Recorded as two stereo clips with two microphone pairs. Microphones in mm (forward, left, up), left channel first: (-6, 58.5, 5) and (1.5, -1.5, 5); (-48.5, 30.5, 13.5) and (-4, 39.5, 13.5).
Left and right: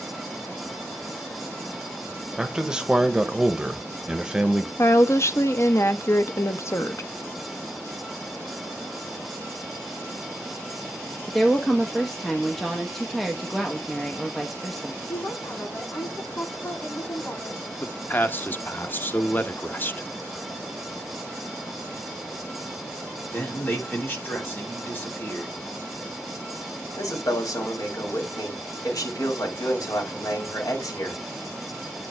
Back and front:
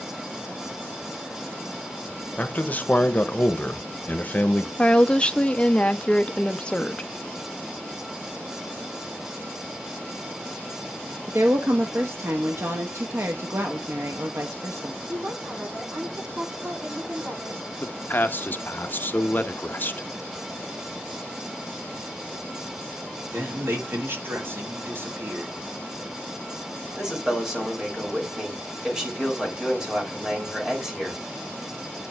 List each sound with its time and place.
2.4 s a man speaking: 155° right, 0.8 m
4.8 s a woman speaking: 125° left, 0.7 m
11.3 s a woman speaking: 10° left, 0.9 m
15.1 s a woman speaking: 50° left, 7 m
17.8 s a man speaking: 150° left, 0.8 m
23.3 s a man speaking: 45° left, 3 m
27.0 s a man speaking: 90° left, 3.5 m